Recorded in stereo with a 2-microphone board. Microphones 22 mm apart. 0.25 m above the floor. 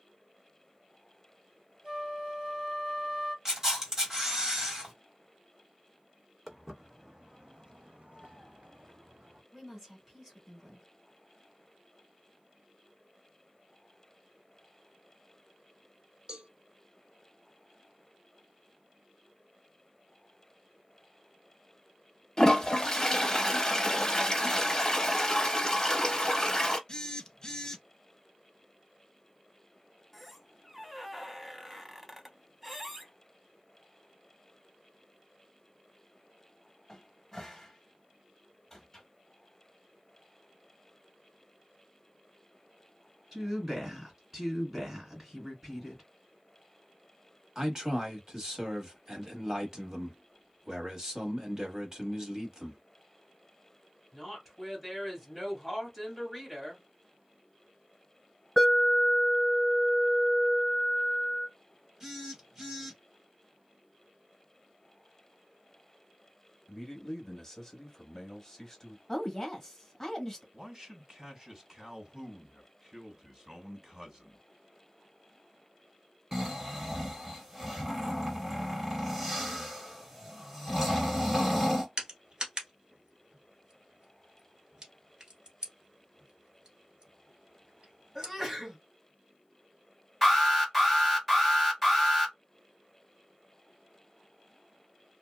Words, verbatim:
We must have peace with England. Too bad, too bad, he repeated. I try to serve and enlighten them, whereas some endeavor to mislead them. Not where there is no heart in the reader. Immediately, the necessity for males ceased to... Oh, yes, I understand. Why should Cassius Calhoun have killed his own cousin?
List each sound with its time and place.
1.8 s a flute: 35° right (ahead or behind), 1.1 m
3.5 s a camera shutter: 20° right (ahead or behind), 1.4 m
6.5 s footsteps: 15° right (ahead or behind), 0.8 m; by 9.4 s 65° right (ahead or behind), 1.1 m
9.5 s a woman speaking: 15° right (ahead or behind), 1.3 m
16.3 s a cowbell: 50° right (ahead or behind), 1.2 m
22.4 s a toilet flushing: 30° left (ahead or behind), 0.6 m
26.9 s a phone buzzing: 35° left (ahead or behind), 0.5 m
30.1 s a squeak: 5° right (ahead or behind), 0.5 m
36.9 s a cupboard door: 20° left (ahead or behind), 1.0 m
43.3 s a woman speaking: 15° right (ahead or behind), 1.9 m
47.5 s a man speaking: 30° right (ahead or behind), 1.0 m
54.1 s a woman speaking: 10° right (ahead or behind), 1.4 m
58.6 s an alarm: 5° right (ahead or behind), 1.5 m
62.0 s a phone buzzing: 20° right (ahead or behind), 1.2 m
66.7 s a man speaking: 25° left (ahead or behind), 0.9 m
69.1 s a woman speaking: 25° left (ahead or behind), 1.0 m
70.5 s a man speaking: 25° right (ahead or behind), 1.9 m
76.3 s snoring: 15° right (ahead or behind), 1.0 m
82.0 s crushing: 35° right (ahead or behind), 1.1 m
88.2 s a sneeze: 15° right (ahead or behind), 1.4 m
90.2 s an alarm: 5° left (ahead or behind), 2 m